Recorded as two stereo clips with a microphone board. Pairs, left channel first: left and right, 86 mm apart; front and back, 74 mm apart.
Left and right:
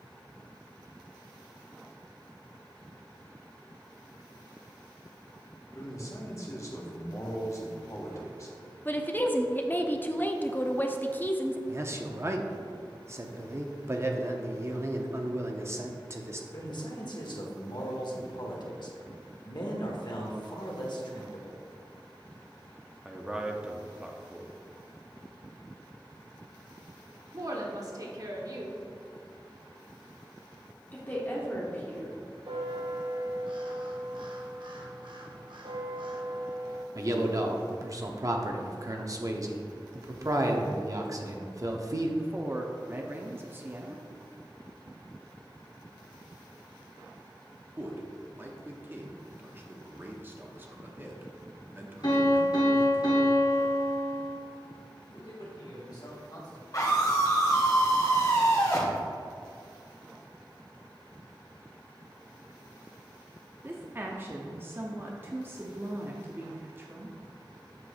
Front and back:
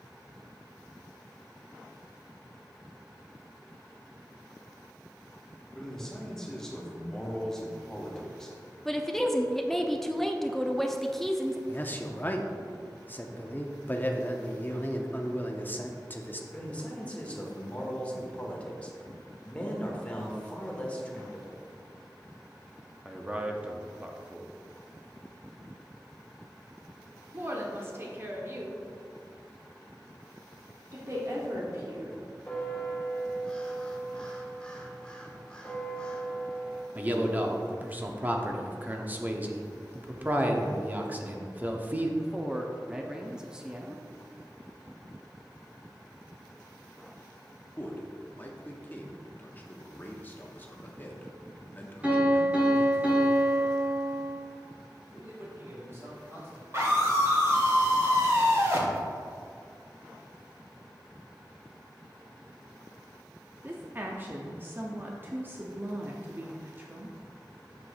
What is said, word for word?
But the sciences of morals and politics. But if it isn't, it may be too late to go to Wesley Keyson's. Yes, you're right, said Billy, but evidently yielding an unwilling assent to this. But in the sciences of morals and politics, men are found far less trammelled. I arrived on the platform. Moreland must take care of you. If they ever appear. A yellow dog, the personal property of Colonel Swayze, the proprietor of the Occidental Phil Feed for Red Rains of Siena. Would, like the king, touch the great stars on the head and touch them. This action is somewhat too sublime to be natural.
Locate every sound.
5.7 s a man speaking: 80° left, 1.4 m
8.8 s a woman speaking: 80° left, 0.6 m
11.7 s a man speaking: 50° right, 0.7 m
16.5 s a man speaking: 70° left, 1.4 m
23.1 s a man speaking: 145° right, 0.7 m
27.3 s a woman speaking: 125° right, 1.2 m
30.9 s a woman speaking: 155° left, 1.8 m
32.5 s a bell: 80° right, 1.0 m
37.0 s a man speaking: 120° right, 0.8 m
42.2 s a man speaking: 115° right, 0.6 m
47.8 s a man speaking: 45° right, 1.0 m
52.0 s a piano: 110° left, 2 m
55.1 s a man speaking: 125° left, 2.5 m
56.7 s a scream: 135° left, 2 m
63.6 s a woman speaking: 135° right, 0.7 m